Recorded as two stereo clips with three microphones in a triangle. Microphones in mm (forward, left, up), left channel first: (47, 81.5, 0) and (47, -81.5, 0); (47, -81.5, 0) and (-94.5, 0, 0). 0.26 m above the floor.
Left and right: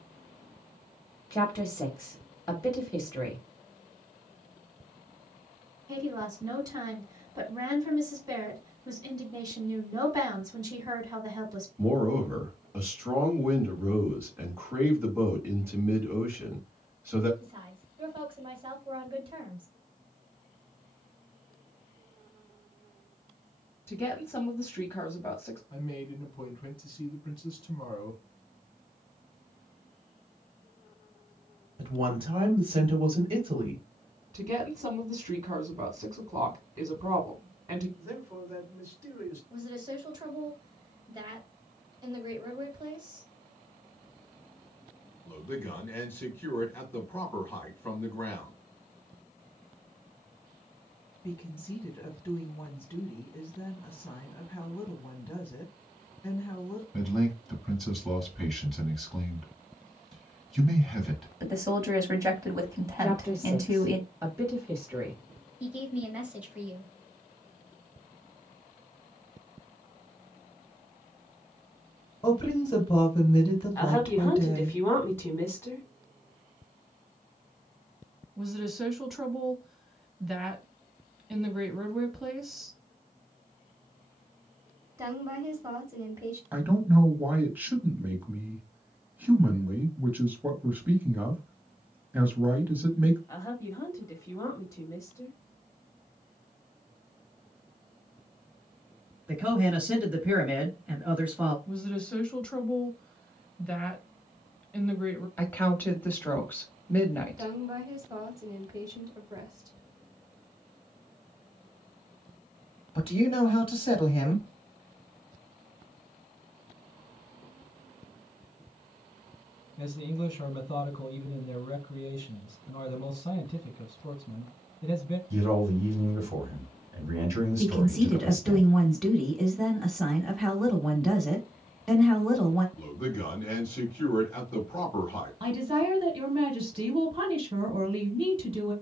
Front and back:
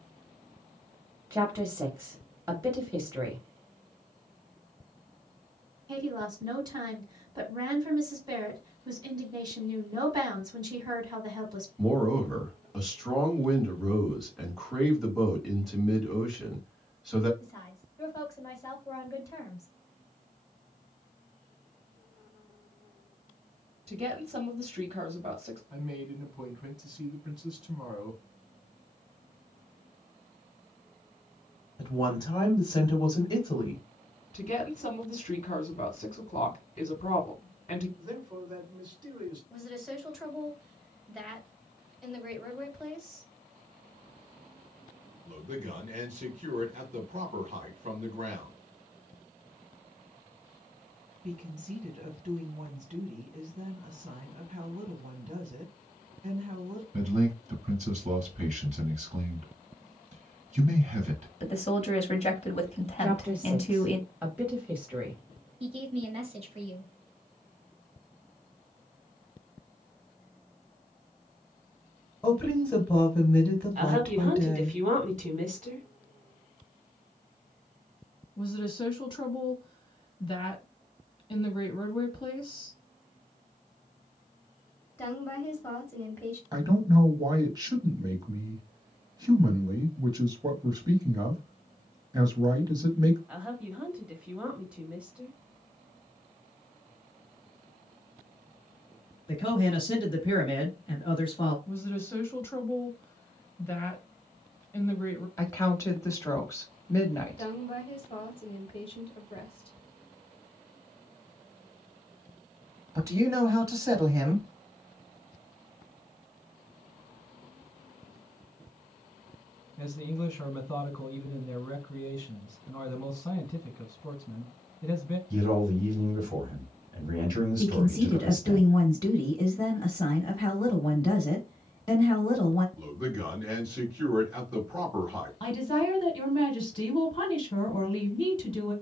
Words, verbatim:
Chapter six. A Bit of History. Katy lost no time, but ran for Missus Barrett, whose indignation knew no bounds when she heard how the helpless... Moreover, a strong wind arose and craved the boat into mid-ocean, so that... Besides, your folks and myself were on good terms. To get in some of the streetcars about six... I made an appointment to see the princess tomorrow. At one time, the center was in Italy. To get in some of the streetcars about six o'clock is a problem, and to... Therefore, that mysterious... Was it a social trouble? That? In the Great Railway Place? Load the gun and secure it at the proper height from the ground. Be conceited of doing one's duty is then a sign of how little one does it, and how little... At length, the princess lost patience and exclaimed, "You may have it." But the soldier is rejected with contempt into it. A Bit of History. He gave me a message for you. Openings above emitted the light. I'll help you hunt it if you want me to, mister. Was it a social trouble? That in the Great Railway Place? Stung by his thoughts and impatient. I don't know why it shouldn't make me humanly, which is what we're speaking of, as right as it make... I'll help you hunt it if you want me to, mister. The Kohen ascended the pyramid, and others followed. Was it a social trouble? That in the Great... I counted the strokes. Midnight. Stung by his thoughts and impatient of rest. But do you know how to settle him? As the English are methodical even in their recreations, and are the most scientific of sportsmen, it has been... He had all the evening before him, and re-entering the story... Be conceited of doing one's duty is then a sign of how little one does it, and how little one... Load the gun and secure it at the proper height. I desire that your majesty will punish her or leave me to do it.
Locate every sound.
1.3 s a woman speaking: 110° left, 1.0 m
5.9 s a woman speaking: 150° right, 1.6 m
11.8 s a man speaking: 120° right, 1.4 m
17.4 s a woman speaking: 80° right, 1.4 m
23.9 s a woman speaking: 155° left, 1.9 m
25.7 s a man speaking: 65° left, 1.5 m
31.8 s a woman speaking: 70° right, 1.4 m
34.3 s a woman speaking: 40° right, 1.5 m
38.0 s a man speaking: 155° right, 2 m
39.5 s a woman speaking: 120° right, 1.6 m
45.2 s a man speaking: 160° left, 1.5 m
51.2 s a woman speaking: 160° left, 2 m
56.9 s a man speaking: straight behind, 2 m
61.4 s a woman speaking: 30° right, 1.4 m
63.0 s a woman speaking: 140° right, 1.0 m
65.6 s a woman speaking: 170° right, 2 m
72.2 s a woman speaking: 50° left, 1.2 m
73.8 s a woman speaking: 160° left, 1.9 m
78.4 s a woman speaking: straight ahead, 1.4 m
85.0 s a woman speaking: 75° right, 1.4 m
86.5 s a man speaking: 160° right, 1.1 m
93.3 s a woman speaking: 85° left, 0.9 m
99.3 s a man speaking: 15° right, 1.6 m
101.7 s a woman speaking: 15° left, 1.0 m
105.4 s a woman speaking: 20° left, 1.1 m
107.4 s a woman speaking: 40° right, 1.3 m
113.0 s a man speaking: 95° left, 1.3 m
119.8 s a man speaking: 45° left, 1.4 m
125.3 s a man speaking: 155° right, 2.5 m
127.6 s a woman speaking: straight ahead, 1.0 m
132.8 s a man speaking: 90° left, 1.2 m
135.4 s a woman speaking: 65° right, 1.8 m